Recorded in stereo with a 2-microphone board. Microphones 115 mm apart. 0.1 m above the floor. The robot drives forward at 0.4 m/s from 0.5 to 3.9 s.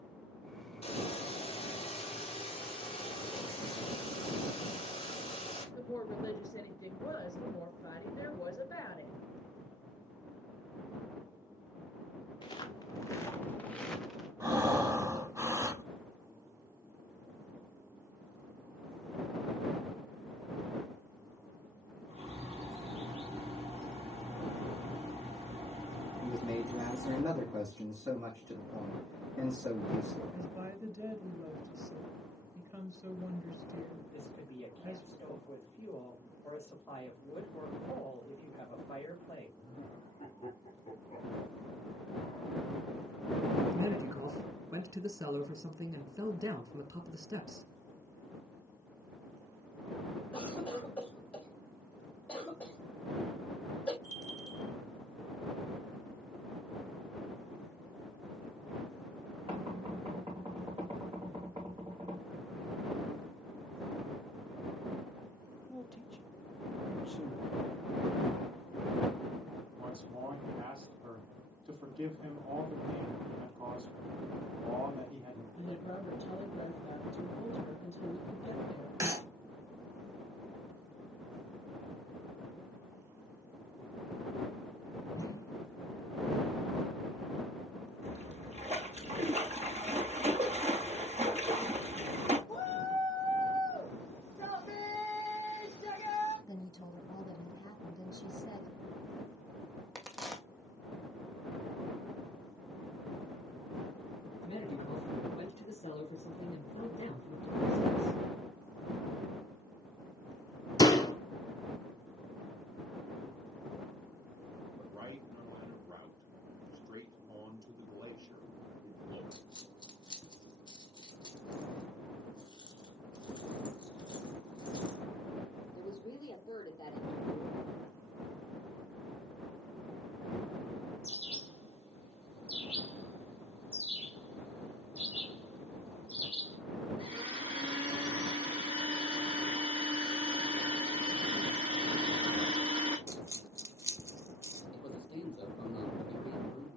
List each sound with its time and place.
0.8 s a hiss: 55° left (ahead or behind), 4.5 m; by 5.7 s 45° left (ahead or behind), 5 m
5.8 s a woman speaking: 30° left (ahead or behind), 1.3 m
12.4 s footsteps: 40° left (ahead or behind), 2 m; by 14.3 s 5° right (ahead or behind), 1.8 m
14.4 s breathing: 25° right (ahead or behind), 0.8 m
22.1 s a bird: 60° right (ahead or behind), 3.5 m
26.2 s a man speaking: 35° right (ahead or behind), 4.5 m
30.3 s a woman speaking: 30° right (ahead or behind), 1.7 m
34.1 s a woman speaking: 20° left (ahead or behind), 6 m
39.6 s laughter: 60° left (ahead or behind), 3.5 m
43.7 s a man speaking: 35° right (ahead or behind), 1.8 m
50.3 s a cough: 10° left (ahead or behind), 5.5 m
54.0 s a bell: 35° right (ahead or behind), 1.4 m
59.5 s knocking: 50° right (ahead or behind), 4.5 m
65.7 s a man speaking: centre (ahead or behind), 2.5 m
69.8 s a man speaking: 50° right (ahead or behind), 5 m
75.5 s a woman speaking: 55° left (ahead or behind), 4.5 m
79.0 s a clap: 30° right (ahead or behind), 1.5 m
85.1 s a whoosh: 30° left (ahead or behind), 0.9 m
88.0 s a splash: 70° right (ahead or behind), 3 m
92.5 s a shout: 30° left (ahead or behind), 5.5 m
96.5 s a woman speaking: 35° left (ahead or behind), 1.5 m
100.0 s a crack: 5° right (ahead or behind), 1.7 m
104.4 s a man speaking: 60° left (ahead or behind), 4 m
110.8 s a door slam: 30° left (ahead or behind), 1.5 m
114.8 s a man speaking: 35° right (ahead or behind), 2.5 m
119.3 s a dropped coin: 35° left (ahead or behind), 1.1 m
125.8 s a woman speaking: 35° left (ahead or behind), 3.5 m
131.0 s a bird: 55° left (ahead or behind), 2.5 m
137.0 s a blender: 45° right (ahead or behind), 2.0 m
143.1 s a dropped coin: 25° right (ahead or behind), 1.0 m
144.7 s a man speaking: 45° left (ahead or behind), 3.5 m